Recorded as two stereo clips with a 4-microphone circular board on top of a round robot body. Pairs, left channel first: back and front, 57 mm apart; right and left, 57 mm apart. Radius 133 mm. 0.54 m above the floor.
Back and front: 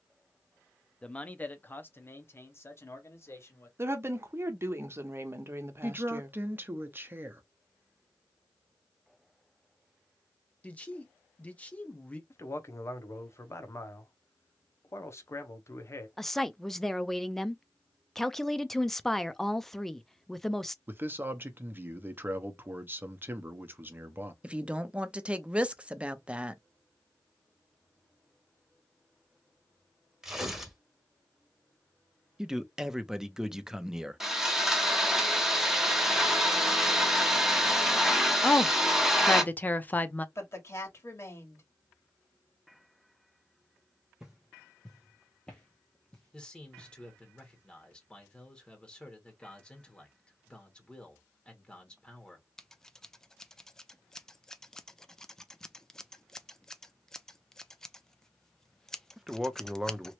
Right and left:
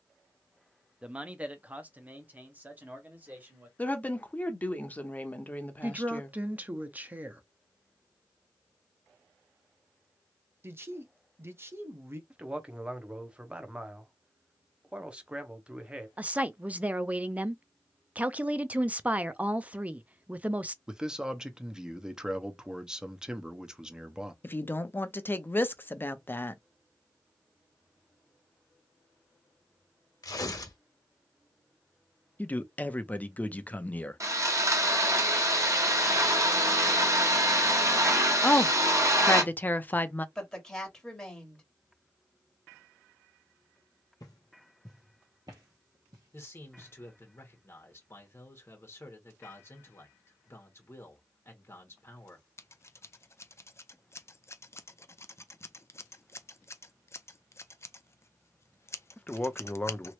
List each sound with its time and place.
1.0 s a man speaking: 135° left, 0.8 m; by 3.7 s 150° left, 1.8 m
3.8 s a woman speaking: 30° right, 1.0 m
5.8 s a woman speaking: 40° left, 0.9 m
10.6 s a man speaking: 120° left, 0.8 m
12.3 s a man speaking: 160° left, 1.0 m
16.2 s a woman speaking: 105° left, 0.6 m
20.9 s a man speaking: 20° left, 0.9 m
24.4 s a woman speaking: 60° right, 0.7 m
30.2 s tearing paper: 80° right, 1.1 m
32.4 s a man speaking: 70° right, 0.8 m
34.2 s sawing: 80° left, 1.3 m
38.4 s a woman speaking: 135° right, 0.7 m
40.4 s a woman speaking: 165° right, 1.9 m
44.2 s footsteps: 80° right, 0.6 m; by 47.0 s 105° left, 1.3 m
46.3 s a man speaking: 115° right, 1.5 m
52.6 s scissors: 100° right, 0.6 m
59.2 s a man speaking: 75° right, 0.8 m